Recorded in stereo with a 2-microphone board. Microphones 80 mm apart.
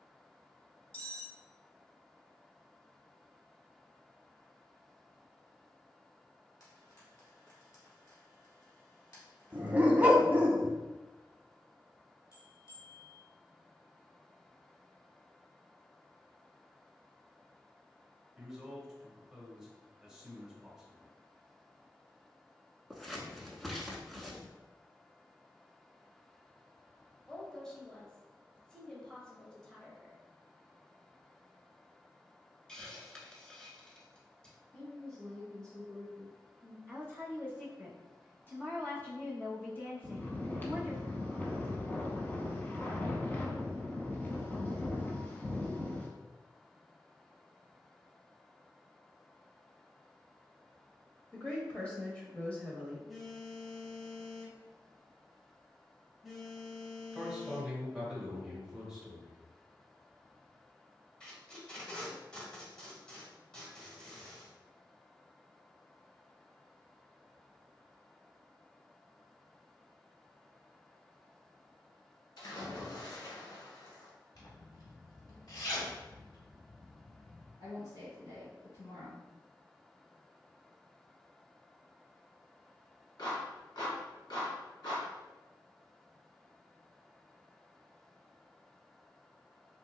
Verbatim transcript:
He resolved to propose as soon as possible. Old though she was, it seemed impossible to tire her. Henry is late and so grumpy. I will tell you a secret. Tomorrow afternoon there will be dancing. Wonderful. The great personage rose heavily. Corresponding Babylonian full story. I won't stay today, but tomorrow.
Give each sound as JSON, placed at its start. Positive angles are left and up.
{"t": 0.9, "sound": "cutlery clinking", "side_deg": 20, "distance_m": 0.8}
{"t": 6.6, "sound": "frying", "side_deg": 50, "distance_m": 1.4}
{"t": 9.5, "sound": "a dog barking", "side_deg": -20, "distance_m": 0.6}
{"t": 12.3, "sound": "a bell", "side_deg": 50, "distance_m": 1.5}
{"t": 18.4, "sound": "a man speaking", "side_deg": -5, "distance_m": 1.0}
{"t": 22.9, "sound": "scissors", "side_deg": 5, "distance_m": 0.6}
{"t": 27.3, "sound": "a woman speaking", "side_deg": 10, "distance_m": 1.0}
{"t": 32.7, "sound": "a hiss", "side_deg": 10, "distance_m": 0.7}
{"t": 34.7, "sound": "a woman speaking", "side_deg": 15, "distance_m": 1.3}
{"t": 36.9, "sound": "a woman speaking", "side_deg": 25, "distance_m": 1.3}
{"t": 40.0, "sound": "snoring", "side_deg": 25, "distance_m": 0.6}
{"t": 51.3, "sound": "a woman speaking", "side_deg": 20, "distance_m": 0.9}
{"t": 53.1, "sound": "a phone buzzing", "side_deg": 0, "distance_m": 0.7}
{"t": 57.1, "sound": "a man speaking", "side_deg": -5, "distance_m": 1.5}
{"t": 61.2, "sound": "tape being pulled", "side_deg": 10, "distance_m": 1.3}
{"t": 72.4, "sound": "a splash", "side_deg": 70, "distance_m": 1.0}
{"t": 74.3, "sound": "a zipper", "side_deg": 55, "distance_m": 1.1}
{"t": 77.6, "sound": "a woman speaking", "side_deg": 55, "distance_m": 2.0}
{"t": 83.2, "sound": "a clap", "side_deg": 65, "distance_m": 1.7}